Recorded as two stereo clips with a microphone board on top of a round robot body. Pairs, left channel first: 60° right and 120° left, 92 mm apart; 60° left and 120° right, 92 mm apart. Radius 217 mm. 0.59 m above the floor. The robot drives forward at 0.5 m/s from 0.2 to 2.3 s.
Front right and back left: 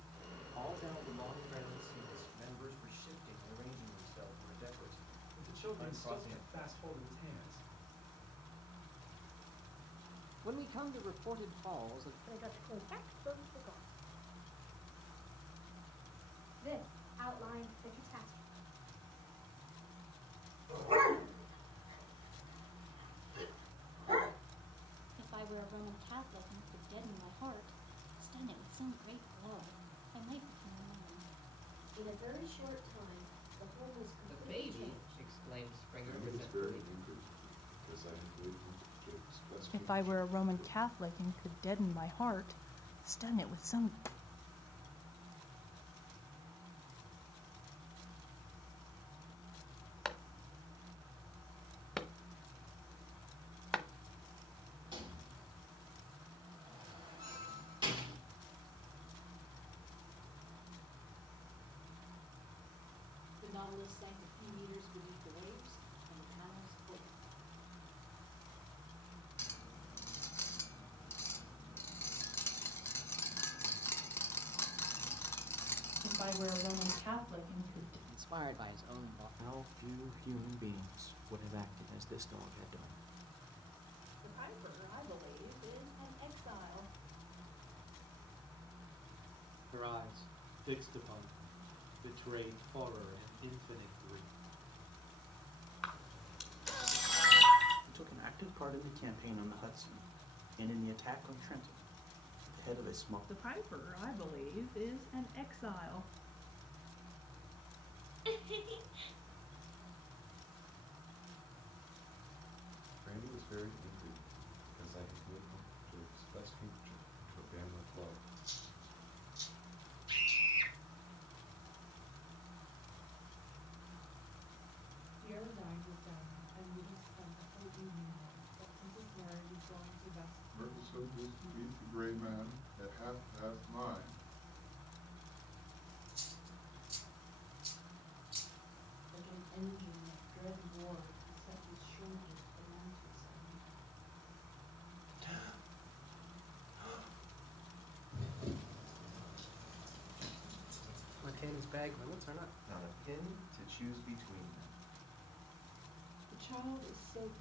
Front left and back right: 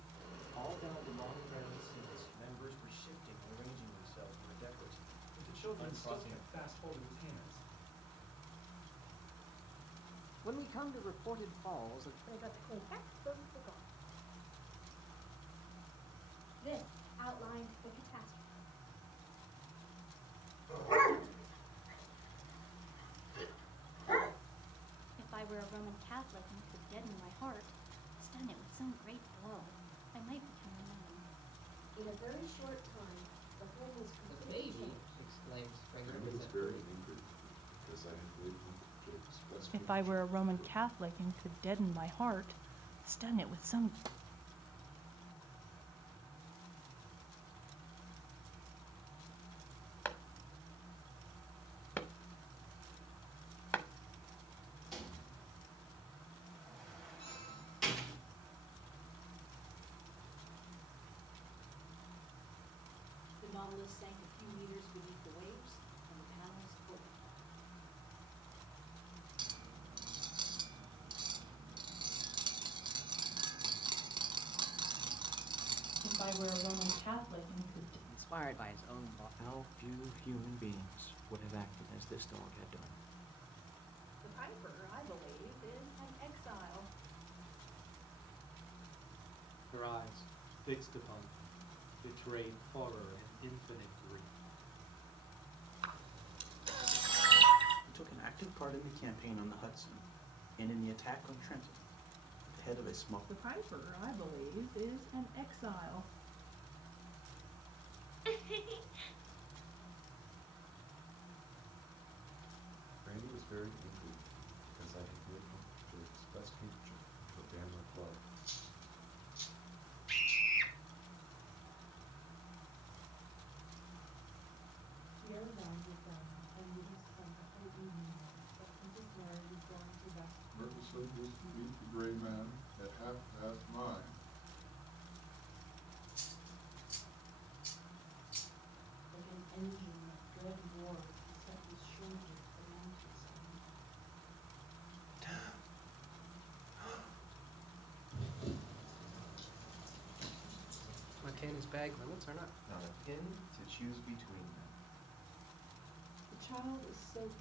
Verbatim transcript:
All down at the bottom, right, let's see this. Members were shifting and arranging themselves in the deckers. But the children still kept fast hold of his hands. When we come to reported falls of... When it got to contact, both were gone. Then, outlined the catastrophe. If I were a Roman Catholic and could deaden my heart, stem it with some great blow, I might become a man. In a very short time, the home was completely changed. Exclaimed Springer. That is very angry, because I have very Jake's best. If I were a Roman Catholic and could deaden my heart, stun it with some... The Nautilus sank a few meters beneath the waves, and the panels opened. If I were a Roman Catholic and could... Inspired by his own law. How few human beings would have acted as this dog had done. The Piper, I believe, is an exile. Her eyes, fixed upon him, betrayed horror and infinite grief. He took an active part in the campaign on the Hudson and in the attack on Trenton at the head of a small... The Piper, I believe, is an exile. Granny was very angry with me because I had made Uncle Jake's best handkerchief into a bama glove. Pierre dined with them, and Woody spent the whole evening there, but Princess Mary was going to that. Murchison used to eat the gray man at half past nine. Like an engine that dread roared, he set his shoulder to the lantern side. Are Candy's bag limits or not? Not a pin to choose between them. The child is so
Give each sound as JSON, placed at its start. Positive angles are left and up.
{"t": 0.6, "sound": "a man speaking", "azimuth_deg": 40, "distance_m": 3.0}
{"t": 5.4, "sound": "a man speaking", "azimuth_deg": 70, "distance_m": 3.5}
{"t": 10.4, "sound": "a man speaking", "azimuth_deg": 100, "distance_m": 0.8}
{"t": 12.3, "sound": "a woman speaking", "azimuth_deg": 65, "distance_m": 1.2}
{"t": 16.6, "sound": "a woman speaking", "azimuth_deg": 55, "distance_m": 3.0}
{"t": 20.7, "sound": "a dog barking", "azimuth_deg": 95, "distance_m": 3.0}
{"t": 25.2, "sound": "a woman speaking", "azimuth_deg": 135, "distance_m": 1.2}
{"t": 32.0, "sound": "a woman speaking", "azimuth_deg": 105, "distance_m": 2.5}
{"t": 34.3, "sound": "a man speaking", "azimuth_deg": 30, "distance_m": 4.5}
{"t": 36.1, "sound": "a man speaking", "azimuth_deg": 95, "distance_m": 2.5}
{"t": 39.7, "sound": "a woman speaking", "azimuth_deg": -75, "distance_m": 0.6}
{"t": 44.0, "sound": "a snare drum", "azimuth_deg": -110, "distance_m": 0.6}
{"t": 50.0, "sound": "a clap", "azimuth_deg": 15, "distance_m": 1.0}
{"t": 54.9, "sound": "a rattle", "azimuth_deg": 145, "distance_m": 2.0}
{"t": 57.2, "sound": "a squeak", "azimuth_deg": 65, "distance_m": 3.0}
{"t": 63.4, "sound": "a woman speaking", "azimuth_deg": 90, "distance_m": 3.0}
{"t": 69.4, "sound": "a clink", "azimuth_deg": -120, "distance_m": 0.8}
{"t": 76.0, "sound": "a woman speaking", "azimuth_deg": 50, "distance_m": 3.5}
{"t": 78.1, "sound": "a man speaking", "azimuth_deg": 130, "distance_m": 0.8}
{"t": 79.4, "sound": "a man speaking", "azimuth_deg": 115, "distance_m": 1.1}
{"t": 84.2, "sound": "a woman speaking", "azimuth_deg": 135, "distance_m": 3.0}
{"t": 89.7, "sound": "a man speaking", "azimuth_deg": 90, "distance_m": 1.7}
{"t": 95.8, "sound": "a camera shutter", "azimuth_deg": -150, "distance_m": 1.6}
{"t": 97.9, "sound": "a man speaking", "azimuth_deg": 90, "distance_m": 1.6}
{"t": 103.3, "sound": "a woman speaking", "azimuth_deg": -140, "distance_m": 1.5}
{"t": 108.2, "sound": "a giggle", "azimuth_deg": 140, "distance_m": 0.9}
{"t": 113.0, "sound": "a man speaking", "azimuth_deg": -175, "distance_m": 1.9}
{"t": 118.4, "sound": "a dropped coin", "azimuth_deg": 170, "distance_m": 1.7}
{"t": 120.1, "sound": "a scream", "azimuth_deg": 145, "distance_m": 2.5}
{"t": 125.2, "sound": "a woman speaking", "azimuth_deg": 25, "distance_m": 3.0}
{"t": 130.5, "sound": "a man speaking", "azimuth_deg": 45, "distance_m": 4.5}
{"t": 136.1, "sound": "a dropped coin", "azimuth_deg": 135, "distance_m": 2.5}
{"t": 139.1, "sound": "a woman speaking", "azimuth_deg": 60, "distance_m": 3.5}
{"t": 145.2, "sound": "a gasp", "azimuth_deg": 150, "distance_m": 1.6}
{"t": 148.1, "sound": "running footsteps", "azimuth_deg": 65, "distance_m": 0.9}
{"t": 151.2, "sound": "a man speaking", "azimuth_deg": 165, "distance_m": 1.4}
{"t": 152.7, "sound": "a man speaking", "azimuth_deg": 55, "distance_m": 3.0}
{"t": 156.3, "sound": "a woman speaking", "azimuth_deg": 110, "distance_m": 2.5}